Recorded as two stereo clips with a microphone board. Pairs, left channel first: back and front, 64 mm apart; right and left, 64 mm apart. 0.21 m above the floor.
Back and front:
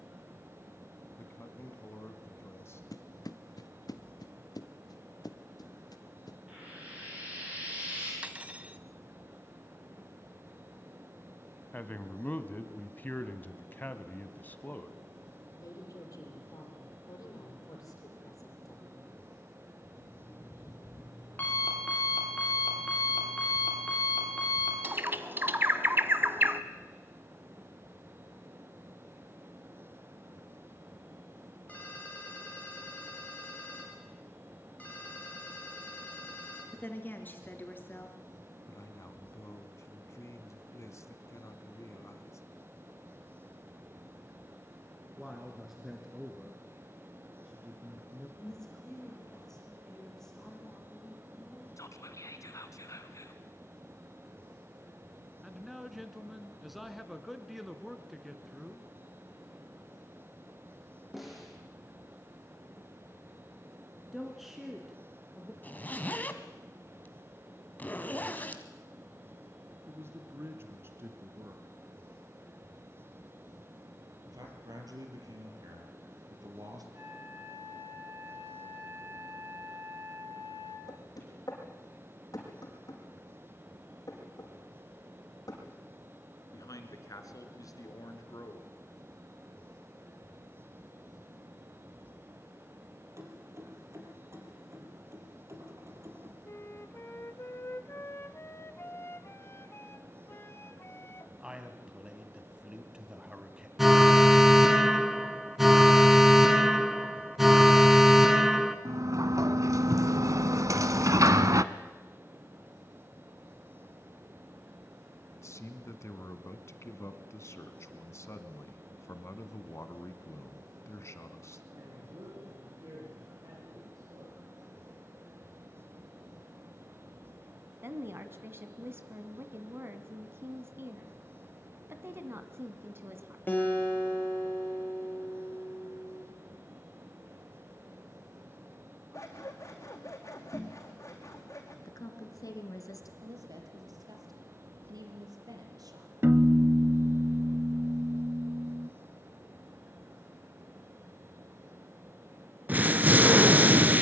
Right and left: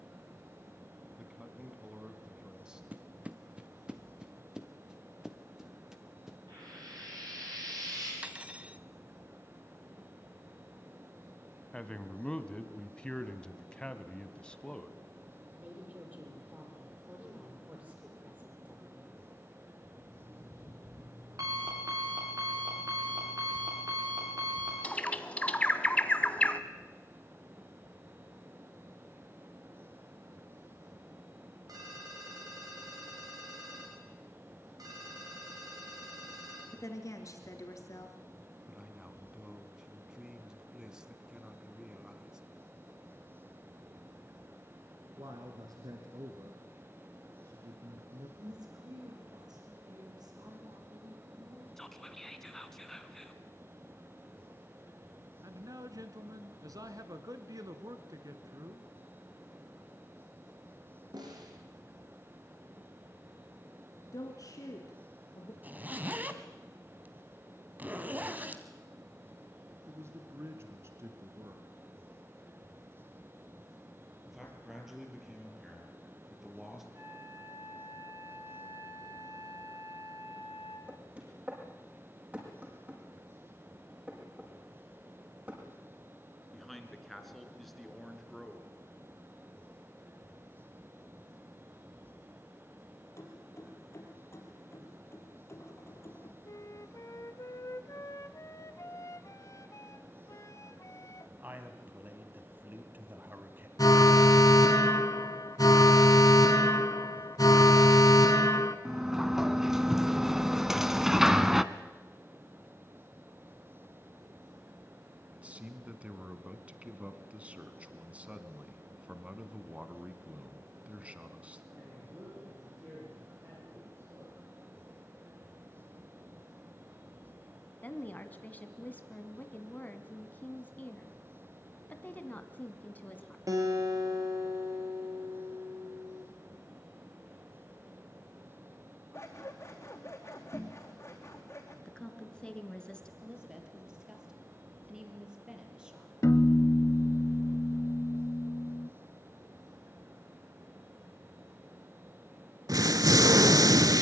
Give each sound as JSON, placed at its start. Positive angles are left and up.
{"t": 1.2, "sound": "a man speaking", "azimuth_deg": 160, "distance_m": 1.6}
{"t": 2.9, "sound": "footsteps", "azimuth_deg": 155, "distance_m": 0.9}
{"t": 6.5, "sound": "frying", "azimuth_deg": 65, "distance_m": 9.0}
{"t": 8.2, "sound": "cutlery clinking", "azimuth_deg": 40, "distance_m": 0.8}
{"t": 11.7, "sound": "a man speaking", "azimuth_deg": -150, "distance_m": 1.4}
{"t": 15.5, "sound": "a woman speaking", "azimuth_deg": 155, "distance_m": 8.0}
{"t": 20.0, "sound": "an alarm clock", "azimuth_deg": 120, "distance_m": 8.5}
{"t": 24.8, "sound": "a bird", "azimuth_deg": -30, "distance_m": 1.3}
{"t": 31.7, "sound": "a ringtone", "azimuth_deg": 115, "distance_m": 7.0}
{"t": 36.7, "sound": "a woman speaking", "azimuth_deg": -120, "distance_m": 3.5}
{"t": 38.7, "sound": "a man speaking", "azimuth_deg": 165, "distance_m": 1.7}
{"t": 45.2, "sound": "a man speaking", "azimuth_deg": 85, "distance_m": 2.5}
{"t": 48.4, "sound": "a woman speaking", "azimuth_deg": 100, "distance_m": 9.5}
{"t": 51.8, "sound": "whispering", "azimuth_deg": -175, "distance_m": 2.5}
{"t": 55.4, "sound": "a man speaking", "azimuth_deg": 90, "distance_m": 1.9}
{"t": 61.1, "sound": "a snare drum", "azimuth_deg": 90, "distance_m": 4.5}
{"t": 64.1, "sound": "a woman speaking", "azimuth_deg": -85, "distance_m": 2.0}
{"t": 65.6, "sound": "a zipper", "azimuth_deg": 135, "distance_m": 1.7}
{"t": 69.9, "sound": "a man speaking", "azimuth_deg": 45, "distance_m": 2.0}
{"t": 74.3, "sound": "a man speaking", "azimuth_deg": 5, "distance_m": 5.0}
{"t": 76.9, "sound": "a flute", "azimuth_deg": 45, "distance_m": 4.5}
{"t": 80.9, "sound": "knocking", "azimuth_deg": 155, "distance_m": 6.5}
{"t": 86.5, "sound": "a man speaking", "azimuth_deg": 180, "distance_m": 3.0}
{"t": 93.2, "sound": "keys jangling", "azimuth_deg": -45, "distance_m": 4.5}
{"t": 96.5, "sound": "a flute", "azimuth_deg": -130, "distance_m": 1.1}
{"t": 101.4, "sound": "a man speaking", "azimuth_deg": 65, "distance_m": 1.7}
{"t": 103.8, "sound": "an alarm", "azimuth_deg": -85, "distance_m": 1.8}
{"t": 108.8, "sound": "a sliding door", "azimuth_deg": 5, "distance_m": 1.0}
{"t": 115.3, "sound": "a man speaking", "azimuth_deg": 155, "distance_m": 1.9}
{"t": 121.7, "sound": "a man speaking", "azimuth_deg": 35, "distance_m": 8.0}
{"t": 127.8, "sound": "a woman speaking", "azimuth_deg": -35, "distance_m": 1.8}
{"t": 133.5, "sound": "a guitar", "azimuth_deg": 120, "distance_m": 5.0}
{"t": 139.1, "sound": "scissors", "azimuth_deg": -140, "distance_m": 4.0}
{"t": 141.8, "sound": "a woman speaking", "azimuth_deg": -165, "distance_m": 3.0}
{"t": 143.2, "sound": "a woman speaking", "azimuth_deg": 15, "distance_m": 4.0}
{"t": 146.2, "sound": "a piano", "azimuth_deg": -50, "distance_m": 1.1}
{"t": 152.7, "sound": "an explosion", "azimuth_deg": 65, "distance_m": 0.6}